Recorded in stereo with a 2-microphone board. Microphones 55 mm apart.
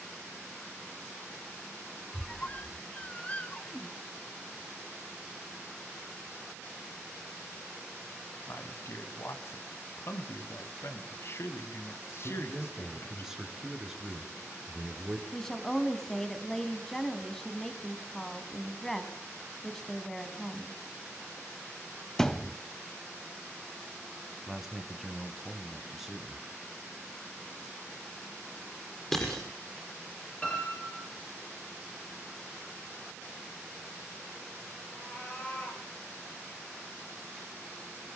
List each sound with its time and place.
2.1 s a squeak: 20° left (ahead or behind), 1.5 m
8.5 s a man speaking: 50° left (ahead or behind), 2.5 m
12.2 s a man speaking: 10° right (ahead or behind), 4 m
15.3 s a woman speaking: 10° left (ahead or behind), 2.5 m
22.2 s a thud: 10° left (ahead or behind), 0.6 m
24.5 s a man speaking: 5° right (ahead or behind), 1.5 m
29.1 s breaking glass: 10° left (ahead or behind), 6.5 m
30.4 s a piano: 30° left (ahead or behind), 8.5 m
34.9 s a cat meowing: 25° left (ahead or behind), 7 m